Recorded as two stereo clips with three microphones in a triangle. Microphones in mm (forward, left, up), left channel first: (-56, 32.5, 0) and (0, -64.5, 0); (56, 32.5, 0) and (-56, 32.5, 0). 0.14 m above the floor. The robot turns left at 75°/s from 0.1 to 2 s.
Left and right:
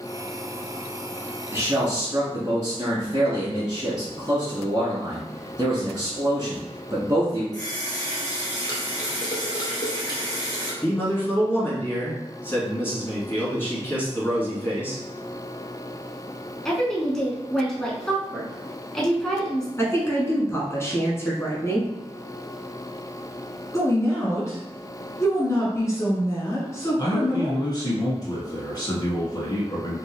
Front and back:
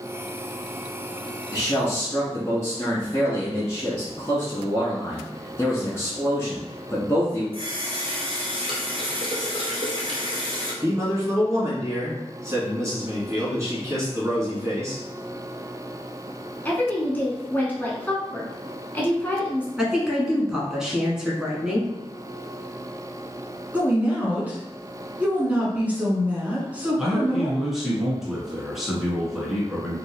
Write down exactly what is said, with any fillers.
The shell struck the boat's stern fairly amidships, close to the waterline. There was an explosion, but both the... Be mother's little woman, dear, said Missus Mayfield as she kissed the rosy face. Everything you did went like clockwork. I do private ins- I think I do, Papa, she answered, brightening. Going out? You will not be so mad, so... I hope he and Lucy won't live there, said the old lady, rubbing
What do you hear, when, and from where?
1.5 s a man speaking: 5° right, 1.3 m; by 7.4 s 45° right, 1.3 m
7.5 s a running tap: 170° left, 1.4 m
10.8 s a man speaking: 165° left, 1.7 m
16.6 s a woman speaking: 45° left, 1.1 m
19.8 s a woman speaking: 105° left, 1.1 m
23.7 s a woman speaking: 120° left, 1.4 m
27.0 s a man speaking: 95° left, 1.8 m